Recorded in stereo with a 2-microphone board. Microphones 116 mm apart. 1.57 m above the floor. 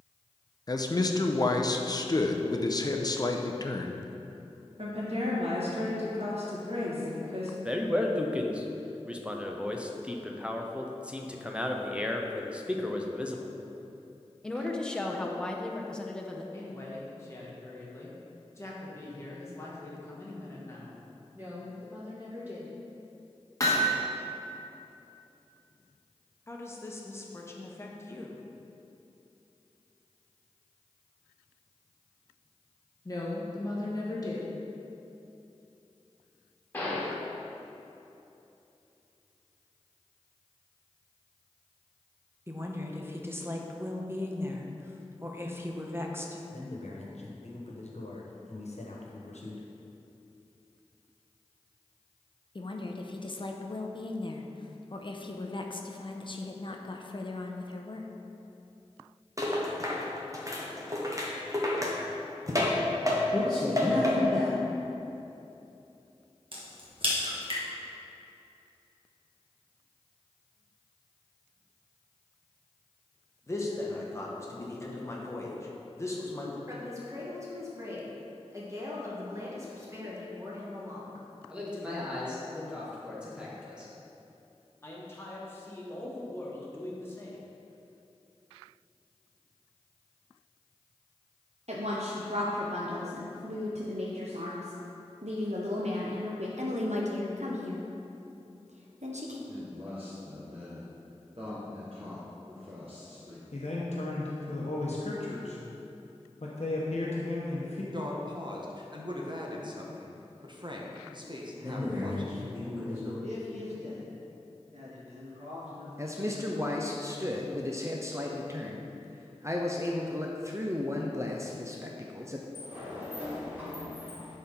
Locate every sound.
0.7 s a man speaking: 35° left (ahead or behind), 0.5 m
4.8 s a woman speaking: 60° right (ahead or behind), 2.0 m
7.7 s a man speaking: 10° right (ahead or behind), 0.7 m
14.4 s a woman speaking: 5° left (ahead or behind), 0.7 m
16.5 s a man speaking: 25° left (ahead or behind), 1.4 m
21.3 s a woman speaking: 15° right (ahead or behind), 2.5 m
23.6 s hammering: 30° left (ahead or behind), 1.1 m
26.5 s a woman speaking: 25° left (ahead or behind), 0.9 m
33.0 s a woman speaking: 30° left (ahead or behind), 0.9 m
36.7 s a gunshot: 20° left (ahead or behind), 1.4 m
42.5 s a woman speaking: 20° right (ahead or behind), 0.8 m
46.5 s a man speaking: 75° left (ahead or behind), 1.2 m
52.5 s a woman speaking: 45° left (ahead or behind), 0.6 m
59.4 s a rattle: 30° right (ahead or behind), 1.0 m
63.3 s a man speaking: 5° left (ahead or behind), 1.0 m
66.5 s a crack: 50° right (ahead or behind), 1.5 m
73.5 s a man speaking: 25° left (ahead or behind), 1.2 m
76.7 s a woman speaking: 25° right (ahead or behind), 1.4 m
81.5 s a man speaking: 10° right (ahead or behind), 2.0 m
84.8 s a man speaking: 20° left (ahead or behind), 1.3 m
91.7 s a woman speaking: 70° right (ahead or behind), 0.7 m
96.6 s a woman speaking: 85° right, 1.1 m
99.5 s a man speaking: 55° right (ahead or behind), 1.5 m
103.5 s a man speaking: 70° left (ahead or behind), 0.9 m
107.9 s a woman speaking: 40° right (ahead or behind), 1.0 m
111.6 s a man speaking: 30° right (ahead or behind), 2 m
113.2 s a man speaking: 75° right (ahead or behind), 2 m
116.0 s a man speaking: 25° right (ahead or behind), 0.5 m
122.5 s a sliding door: 15° right (ahead or behind), 2.5 m